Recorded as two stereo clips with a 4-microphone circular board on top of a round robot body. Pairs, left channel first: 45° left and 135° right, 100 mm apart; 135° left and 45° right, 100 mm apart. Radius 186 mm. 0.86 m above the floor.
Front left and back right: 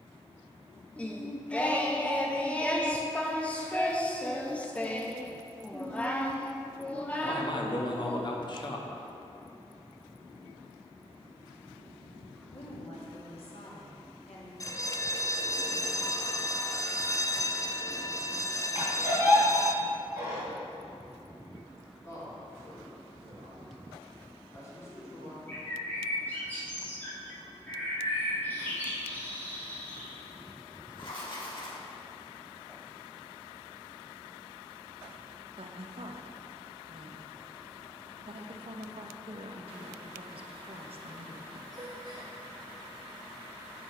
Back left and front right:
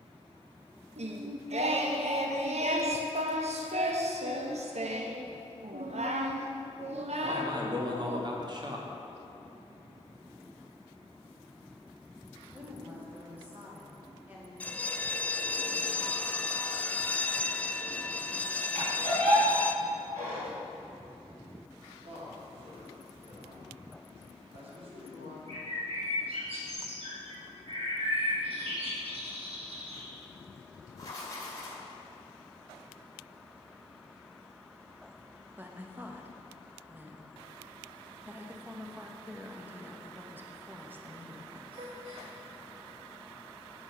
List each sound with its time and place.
1.0 s singing: 35° right, 0.6 m
7.2 s a man speaking: straight ahead, 1.5 m
12.5 s a woman speaking: 30° left, 3 m
14.6 s a bell: 65° left, 0.7 m
18.8 s a squeak: 65° right, 3.5 m
22.0 s a man speaking: 15° right, 3.5 m
25.5 s a bird: 25° right, 3 m
31.0 s writing: 80° left, 2 m
35.6 s a woman speaking: 115° right, 1.1 m
41.7 s a gasp: 80° right, 1.7 m